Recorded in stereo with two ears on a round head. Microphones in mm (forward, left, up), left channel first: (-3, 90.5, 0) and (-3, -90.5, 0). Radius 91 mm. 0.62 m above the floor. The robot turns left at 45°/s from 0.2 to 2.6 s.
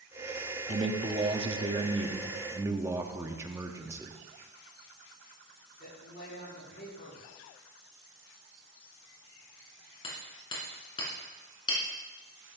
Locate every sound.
0.7 s a man speaking: 65° right, 0.9 m; by 4.1 s 150° right, 0.9 m
5.8 s a woman speaking: 50° left (ahead or behind), 5 m
10.0 s hammering: 30° left (ahead or behind), 3.5 m